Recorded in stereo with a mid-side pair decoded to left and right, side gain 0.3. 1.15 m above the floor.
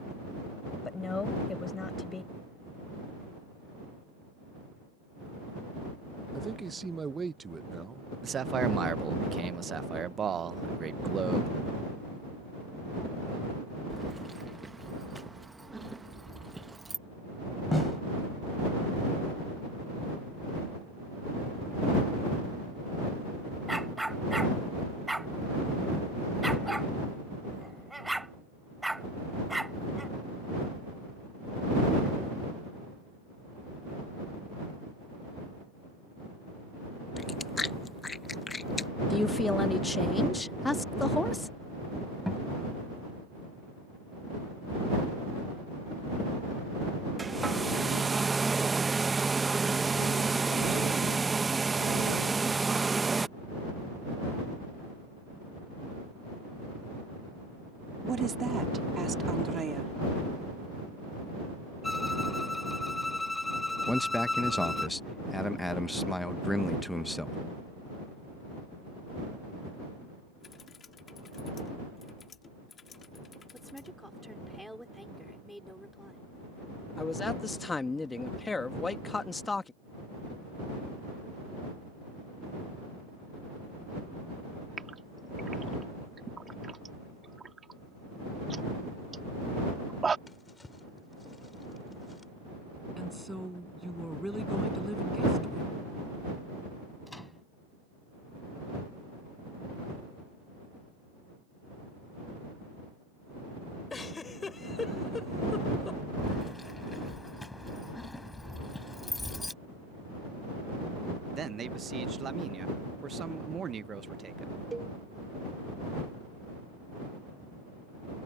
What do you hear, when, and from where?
0.8 s a woman speaking: 45° left
6.3 s a man speaking: 45° right
8.2 s a man speaking: 70° right
13.9 s keys jangling: 25° right
17.7 s a snare drum: 15° left
23.7 s a dog barking: 15° right
37.2 s chewing: 40° left
39.1 s a woman speaking: 30° left
42.3 s a guitar: 10° left
47.2 s a hair dryer: 40° right
58.0 s a woman speaking: 65° right
61.8 s a violin: 25° left
63.9 s a man speaking: 15° left
70.4 s typing on a keyboard: 65° left
73.5 s a woman speaking: straight ahead
77.0 s a man speaking: 40° left
84.8 s a gasp: 50° right
90.3 s a drawer: 40° left
93.0 s a woman speaking: 5° right
97.1 s a microwave: 15° left
103.9 s a giggle: 50° left
106.2 s keys jangling: 25° left
111.3 s a man speaking: 70° right
114.7 s a cowbell: 30° right